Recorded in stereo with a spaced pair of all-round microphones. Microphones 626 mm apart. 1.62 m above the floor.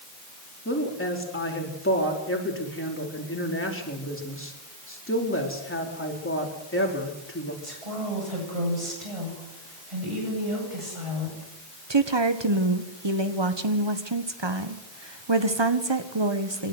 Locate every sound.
0.7 s a woman speaking: 20° left (ahead or behind), 4.5 m
7.6 s a woman speaking: 55° right (ahead or behind), 8.5 m
11.9 s a woman speaking: 45° right (ahead or behind), 1.4 m